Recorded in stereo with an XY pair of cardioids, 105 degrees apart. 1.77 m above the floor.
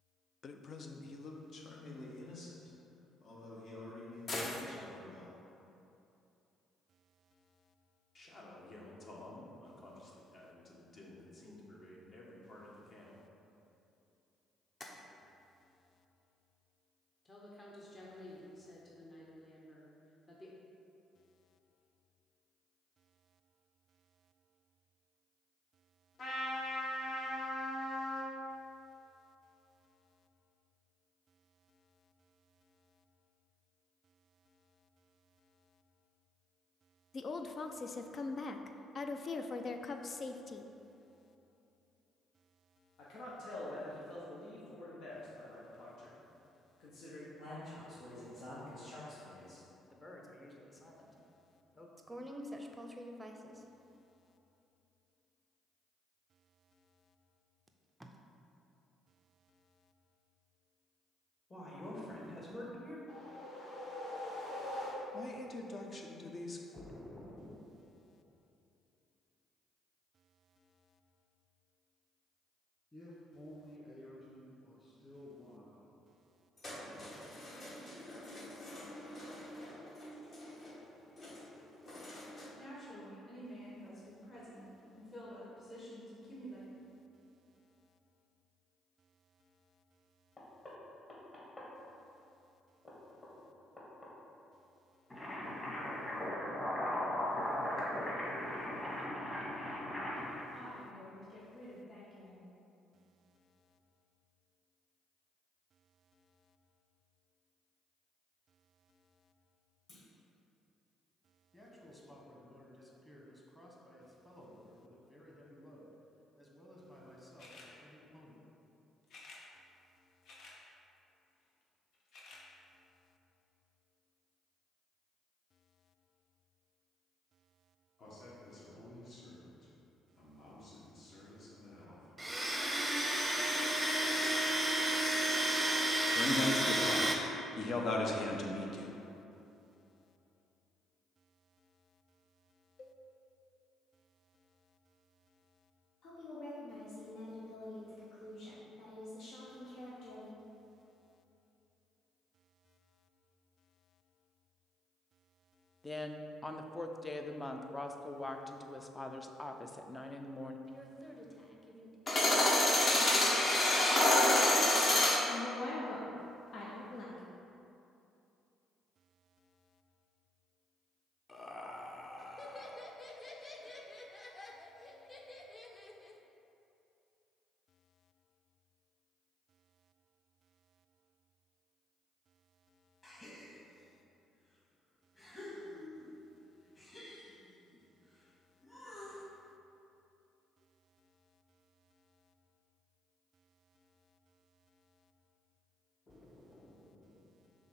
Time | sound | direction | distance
0.4 | a man speaking | 40° left | 0.5 m
4.3 | a gunshot | 40° left | 1.1 m
8.2 | a man speaking | 40° left | 1.5 m
14.8 | tapping | 25° left | 0.9 m
17.2 | a woman speaking | 20° left | 1.0 m
26.2 | a trumpet | 50° left | 1.7 m
37.1 | a woman speaking | 40° left | 0.5 m
43.0 | a man speaking | 70° left | 1.4 m
47.4 | a man speaking | 65° left | 1.8 m
49.9 | a man speaking | 25° left | 1.2 m
52.0 | a woman speaking | 15° right | 0.7 m
57.7 | tape being pulled | 15° right | 0.5 m
61.5 | a woman speaking | 35° left | 2 m
63.1 | a whoosh | 45° left | 2.0 m
65.1 | a woman speaking | 35° left | 0.8 m
66.7 | a splash | 5° left | 1.3 m
72.9 | a man speaking | 15° left | 1.9 m
76.6 | keys jangling | 45° left | 2.5 m
82.6 | a woman speaking | 30° left | 1.7 m
90.4 | knocking | 25° left | 2 m
95.1 | boiling | 20° left | 1.9 m
100.5 | a woman speaking | 50° left | 1.4 m
109.9 | a clunk | 40° left | 2 m
111.5 | a man speaking | 15° left | 1.6 m
117.4 | a camera shutter | 65° left | 1.1 m
128.0 | a man speaking | 45° left | 1.8 m
132.2 | a blender | 10° right | 0.8 m
136.2 | a man speaking | 55° left | 1.1 m
142.8 | a cowbell | 55° left | 0.7 m
146.0 | a woman speaking | 65° left | 1.4 m
155.8 | a woman speaking | 15° left | 0.6 m
160.7 | a woman speaking | 10° left | 1.1 m
162.1 | hammering | 35° left | 1.2 m
165.3 | a woman speaking | 55° left | 0.9 m
171.3 | laughter | 25° left | 1.0 m
183.0 | a gasp | 20° left | 2 m
196.1 | a splash | 30° left | 1.5 m